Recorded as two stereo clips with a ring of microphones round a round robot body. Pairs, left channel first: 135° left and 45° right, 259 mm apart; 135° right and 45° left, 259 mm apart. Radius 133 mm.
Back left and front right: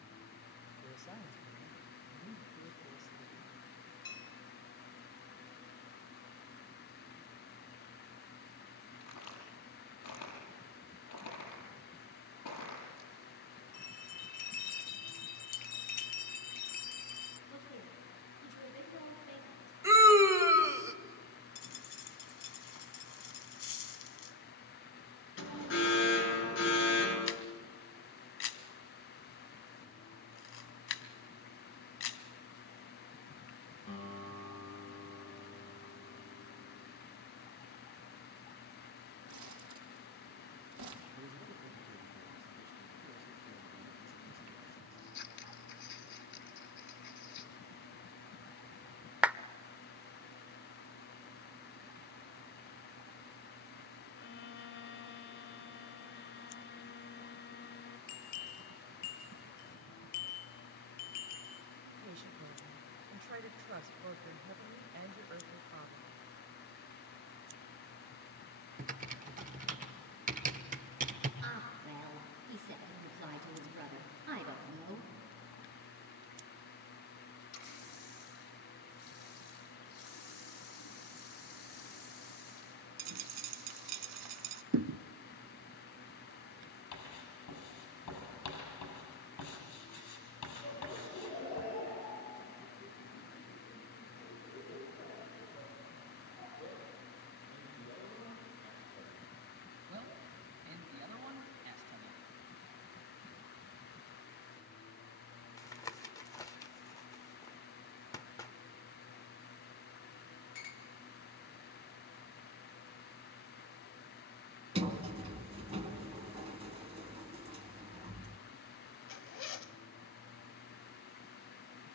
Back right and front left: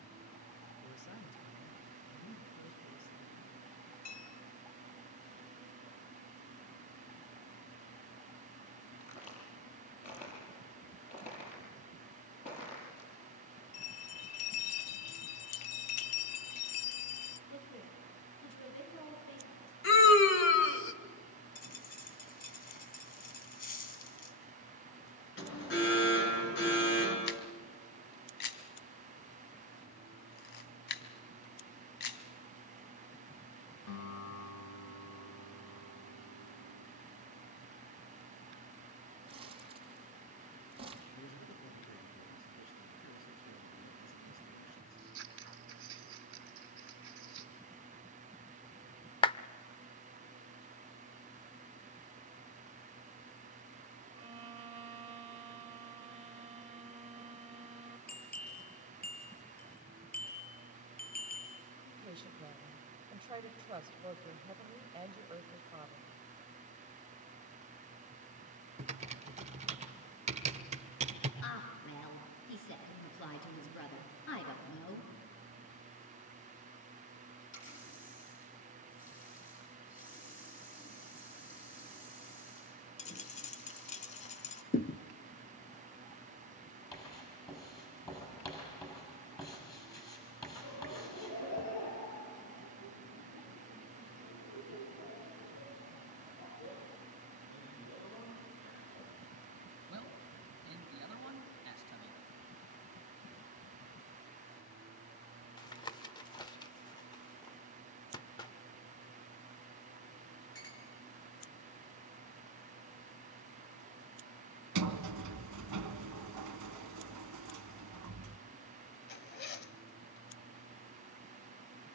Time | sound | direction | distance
0.8 | a man speaking | 150° right | 1.5 m
4.0 | a bell | 160° right | 1.1 m
9.0 | a crack | 165° left | 8.5 m
13.7 | a bell | 170° right | 0.5 m
17.5 | a woman speaking | 175° right | 7 m
19.8 | a scream | 120° right | 2.5 m
21.6 | a dropped coin | 170° left | 1.8 m
25.4 | an alarm | straight behind | 7.5 m
27.3 | a camera shutter | 175° left | 1.4 m
33.9 | a guitar | 160° right | 5 m
39.3 | crumpling | 25° right | 3 m
41.1 | a man speaking | 95° right | 5.5 m
45.0 | scissors | 90° left | 1.3 m
49.2 | a clap | 120° right | 0.6 m
54.2 | a violin | 105° left | 1.6 m
58.1 | a bell | 145° left | 6.5 m
61.8 | a woman speaking | 20° right | 1.8 m
68.8 | typing on a keyboard | 5° right | 1.6 m
71.4 | a woman speaking | 95° right | 5.5 m
77.5 | a running tap | 165° left | 8.5 m
83.0 | a dropped coin | 70° right | 0.7 m
84.7 | a thud | 75° right | 0.7 m
86.9 | writing | 150° left | 7 m
90.6 | laughter | 155° right | 7.5 m
96.6 | a man speaking | 155° right | 9.5 m
99.9 | a man speaking | straight ahead | 3.5 m
105.6 | tapping | 175° right | 1.2 m
110.5 | a clink | 150° left | 4 m
114.8 | a sliding door | 25° left | 0.9 m
119.1 | a zipper | 175° left | 0.9 m